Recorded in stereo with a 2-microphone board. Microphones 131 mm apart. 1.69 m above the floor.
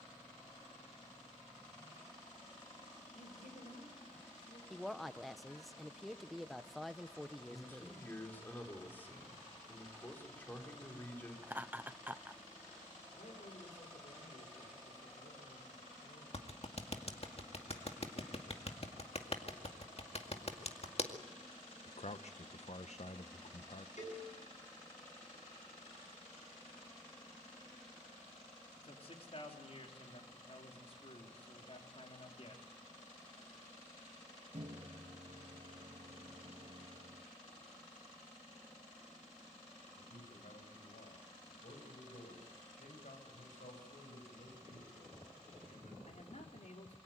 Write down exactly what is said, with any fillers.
He wore eyeglasses and appeared to be about five and forty years of age. Here's another was seen. In the course of charting the region... Crouched at the far side of the compartment. It took six thousand years to invent propellers and screws, so is that time enough yet? I have not been able to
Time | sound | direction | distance
3.1 | a woman speaking | 85° left | 7.5 m
4.7 | a woman speaking | centre (ahead or behind) | 1.0 m
7.5 | a man speaking | 15° left (ahead or behind) | 5.5 m
11.4 | laughter | 15° right (ahead or behind) | 0.7 m
13.1 | a man speaking | 75° left (ahead or behind) | 6 m
16.3 | a clap | 50° left (ahead or behind) | 2 m
21.9 | a man speaking | 55° left (ahead or behind) | 1.1 m
24.0 | a cowbell | 60° left (ahead or behind) | 8 m
28.8 | a man speaking | 50° left (ahead or behind) | 4 m
34.5 | a microwave | 55° right (ahead or behind) | 1.6 m
40.0 | a man speaking | 80° left | 9.5 m
46.1 | a man speaking | 60° left (ahead or behind) | 3.5 m